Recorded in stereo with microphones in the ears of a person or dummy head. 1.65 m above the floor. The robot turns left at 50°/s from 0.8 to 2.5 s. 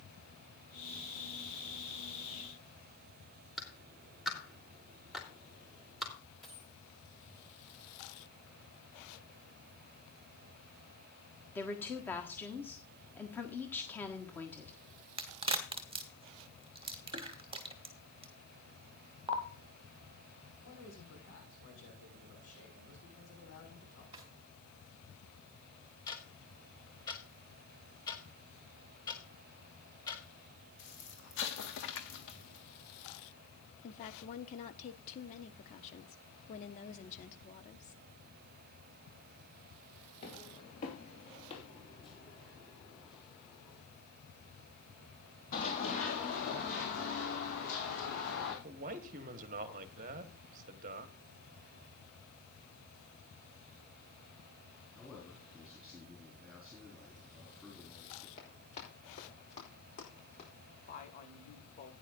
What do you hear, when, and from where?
3.6 s a clap: centre (ahead or behind), 3 m
6.4 s a dropped coin: 5° left (ahead or behind), 2 m
11.6 s a woman speaking: 15° left (ahead or behind), 1.4 m
15.2 s a crack: 25° right (ahead or behind), 1.1 m
20.6 s a man speaking: 80° left, 5.5 m
24.1 s a drawer: 25° right (ahead or behind), 3 m
26.1 s ticking: 20° left (ahead or behind), 1.3 m
30.8 s an explosion: 65° left (ahead or behind), 1.4 m
33.8 s a woman speaking: 40° left (ahead or behind), 1.1 m
40.2 s footsteps: 45° left (ahead or behind), 2.5 m; by 43.8 s 25° left (ahead or behind), 6 m
45.5 s running footsteps: 40° left (ahead or behind), 3 m; by 48.5 s 60° left (ahead or behind), 4.5 m
48.6 s a man speaking: 45° right (ahead or behind), 1.2 m
55.0 s a man speaking: 5° left (ahead or behind), 4 m
58.4 s running footsteps: 40° left (ahead or behind), 5.5 m
60.9 s a woman speaking: 45° left (ahead or behind), 1.8 m